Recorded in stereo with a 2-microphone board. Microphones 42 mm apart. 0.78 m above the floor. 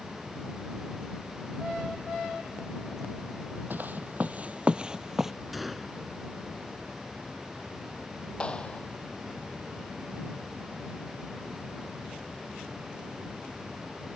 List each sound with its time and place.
3.7 s footsteps: 45° right (ahead or behind); by 5.3 s 5° right (ahead or behind)
5.5 s a gunshot: centre (ahead or behind)
8.4 s a clap: 25° left (ahead or behind)